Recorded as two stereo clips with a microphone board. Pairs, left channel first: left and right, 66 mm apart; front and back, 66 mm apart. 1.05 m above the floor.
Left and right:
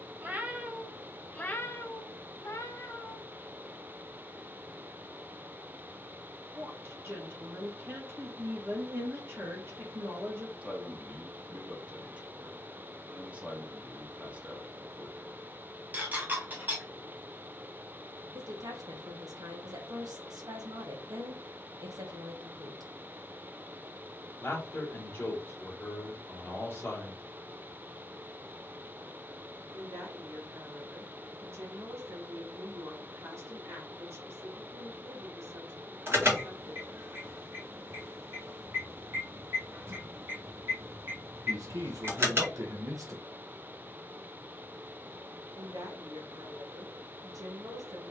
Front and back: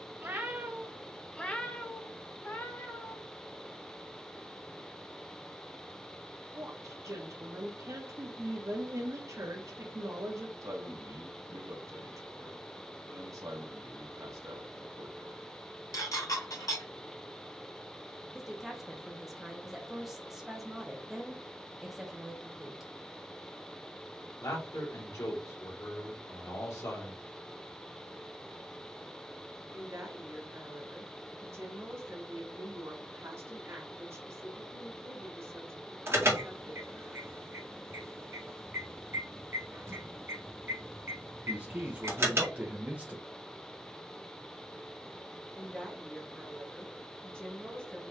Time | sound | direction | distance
0.2 | a cat meowing | 135° right | 1.1 m
6.5 | a woman speaking | 140° right | 1.3 m
10.6 | a man speaking | 155° right | 1.7 m
15.9 | dishes clattering | 30° right | 2.5 m
18.3 | a woman speaking | 95° right | 1.4 m
24.4 | a man speaking | 35° left | 2 m
29.7 | a woman speaking | 130° right | 2 m
36.1 | an alarm | 135° right | 2 m
41.5 | a man speaking | 110° right | 1.3 m
45.5 | a woman speaking | 75° right | 1.9 m